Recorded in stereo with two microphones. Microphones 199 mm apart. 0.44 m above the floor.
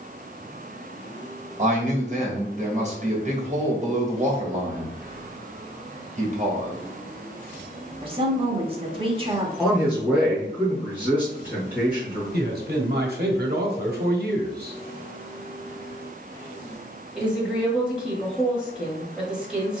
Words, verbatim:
I knew then there must be a big hole below the water line. He paused. For some moments, the three traveled. On his way, he couldn't resist the temptation to... He has been my favorite author for years. It is agreeable to keep a whole skin, but the skin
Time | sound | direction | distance
1.6 | a man speaking | 35° right (ahead or behind) | 1.7 m
8.0 | a woman speaking | 25° right (ahead or behind) | 1.1 m
9.6 | a man speaking | 5° right (ahead or behind) | 2.5 m
12.3 | a man speaking | 55° right (ahead or behind) | 1.2 m
17.1 | a woman speaking | 5° right (ahead or behind) | 2.5 m